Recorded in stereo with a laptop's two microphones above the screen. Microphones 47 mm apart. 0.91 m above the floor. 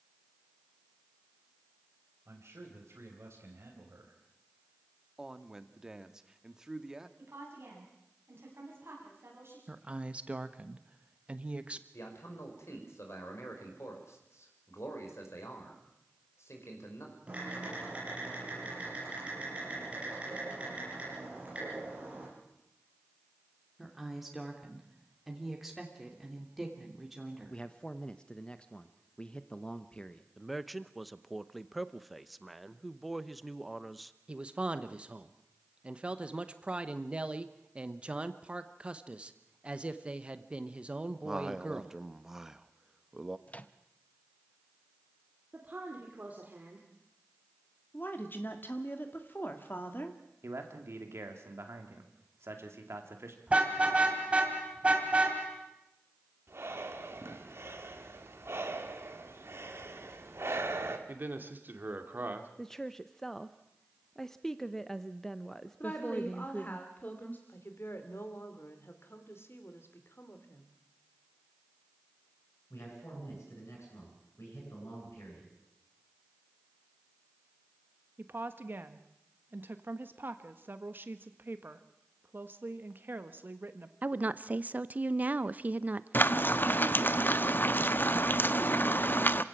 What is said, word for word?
I'm sure the three of us can handle her. On went the dance, and through the at He paused again, and took from his pocket several sh Her eyes darkened, and he ex The autumnal tints of our American forests, glorious as they are, sink into no Her eyes darkened, and he expected an indignant rejoinder. We have four minutes to the next one. We hit the long period. The merchant was a portly, purple-faced man who bore his new honors. He was fond of his home, and felt as much pride in Nellie and John Parke Custis as if they had been his own boy mile and girl. After mile. The pond to be close at hand. Why did you not tell me of it before, father? He left indeed a garrison behind him, such as he thought sufficient. He then assisted her across. The church itself. I speak of it as it then was, but before the improvement. I'll have pilgrims. I can bear it no longer and have come to see what has become of him. We have four minutes to the next one. We hit the long period. He paused again, and took from his pocket several sheets of paper, closely and carelessly written. I would not say so to you now if he had not...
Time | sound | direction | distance
2.2 | a man speaking | 80° right | 4 m
5.2 | a woman speaking | 10° right (ahead or behind) | 1.6 m
7.2 | a woman speaking | 60° right (ahead or behind) | 8 m
9.7 | a woman speaking | 25° right (ahead or behind) | 1.3 m
11.9 | a man speaking | 75° left (ahead or behind) | 5 m
17.3 | typing on a keyboard | 25° right (ahead or behind) | 6.5 m
23.8 | a woman speaking | centre (ahead or behind) | 3 m
27.5 | a man speaking | 20° left (ahead or behind) | 0.7 m
30.4 | a man speaking | centre (ahead or behind) | 0.8 m
34.3 | a man speaking | 25° right (ahead or behind) | 1.0 m
41.2 | a man speaking | 10° right (ahead or behind) | 1.2 m
43.5 | a microwave | 30° left (ahead or behind) | 0.5 m
45.5 | a woman speaking | 40° right (ahead or behind) | 2 m
47.9 | a woman speaking | 50° left (ahead or behind) | 2.0 m
50.4 | a man speaking | 70° right (ahead or behind) | 2.5 m
53.5 | a car horn | 30° right (ahead or behind) | 2.5 m
56.5 | breathing | 65° right (ahead or behind) | 2 m
61.1 | a man speaking | 45° right (ahead or behind) | 2.5 m
62.6 | a woman speaking | 10° left (ahead or behind) | 0.5 m
65.8 | a woman speaking | 40° left (ahead or behind) | 2.5 m
67.5 | a woman speaking | 60° left (ahead or behind) | 3 m
72.7 | a man speaking | 85° left | 9.5 m
78.2 | a woman speaking | 45° right (ahead or behind) | 1.4 m
84.0 | a woman speaking | 35° right (ahead or behind) | 0.7 m
86.1 | frying | 45° left (ahead or behind) | 0.5 m